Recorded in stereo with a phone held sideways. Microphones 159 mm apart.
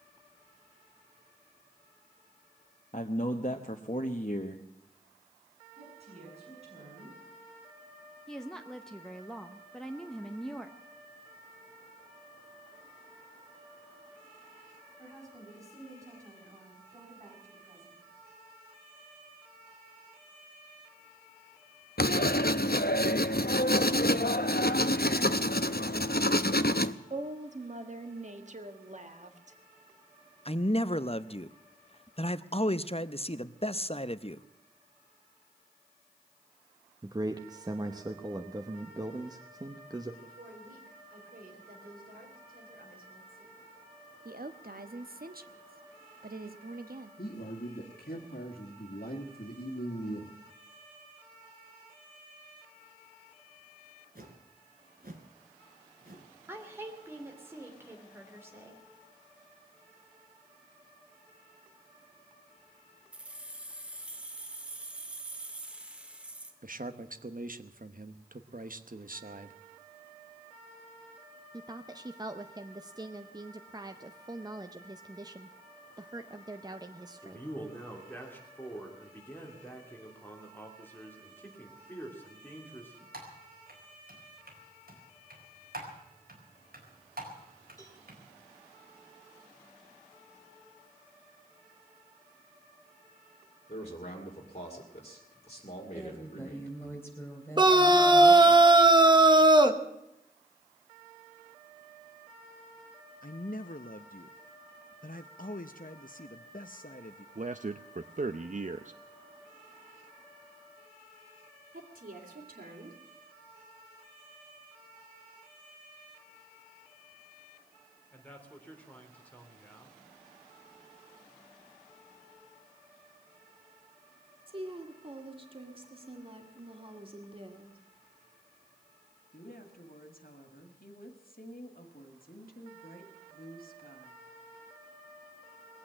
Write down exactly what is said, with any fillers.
I've known that for forty years. Have T X returned? He has not lived here very long, but I knew him in New York. Her husband, with a single touch on her arm, brought her back to the present. Old Mother Nature laughed. I never loved you, but I've always tried to see the best side of you. The great semicircle of government buildings seemed deserted. For a week, I prayed that those dark, tender eyes might see. The oak dies in centuries, but it is born again. He argued that campfires would be lighted for the evening meal. I hate being at sea, Caden heard her say. A sharp exclamation from him took Bryce to his side. He thought that she felt with him the sting of being deprived of full knowledge of his condition, the hurt of their doubting his strength. The mule now dashed forward and began backing upon the officers and kicking fierce and dangerous. There was a round of applause at this. The small maiden Everybody in Lloydsboro. Ah! I never loved you, but I've always tried to see the best side of you. Lasted for thirty years. Had T X returned? And that's what you're trying to tell me now? See how the foliage drinks the sunlight from the hollows and dells. Soon afterwards, however, he went singing upwards into bright blue sky.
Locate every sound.
2.9 s a man speaking: 50° left (ahead or behind), 0.9 m
5.8 s a woman speaking: 45° right (ahead or behind), 8 m
8.3 s a woman speaking: 5° left (ahead or behind), 0.8 m
15.0 s a woman speaking: 20° right (ahead or behind), 7.5 m
22.0 s writing: 80° left, 0.6 m
27.1 s a woman speaking: 50° right (ahead or behind), 1.5 m
30.4 s a man speaking: 40° left (ahead or behind), 0.6 m
37.0 s a man speaking: 25° right (ahead or behind), 0.9 m
40.2 s a woman speaking: 70° right (ahead or behind), 4 m
44.2 s a woman speaking: 70° right (ahead or behind), 1.0 m
47.2 s a man speaking: 75° left (ahead or behind), 1.7 m
54.1 s a whoosh: 70° right (ahead or behind), 2.5 m
56.5 s a woman speaking: 15° right (ahead or behind), 3 m
63.1 s keys jangling: 10° right (ahead or behind), 1.3 m
66.6 s a man speaking: 60° right (ahead or behind), 1.0 m
71.5 s a woman speaking: 25° right (ahead or behind), 0.7 m
77.2 s a man speaking: 10° left (ahead or behind), 3 m
83.1 s typing on a keyboard: 75° right (ahead or behind), 4 m
87.8 s a cowbell: 20° left (ahead or behind), 5.5 m
93.7 s a man speaking: 45° left (ahead or behind), 2.5 m
96.0 s a woman speaking: 15° left (ahead or behind), 4 m
97.6 s a scream: 30° right (ahead or behind), 1.2 m
103.2 s a man speaking: 60° left (ahead or behind), 0.6 m
107.3 s a man speaking: 50° right (ahead or behind), 0.5 m
111.7 s a woman speaking: 70° right (ahead or behind), 3 m
118.1 s a man speaking: 10° left (ahead or behind), 3 m
124.5 s a woman speaking: 35° right (ahead or behind), 2 m
129.3 s a woman speaking: 65° left (ahead or behind), 2 m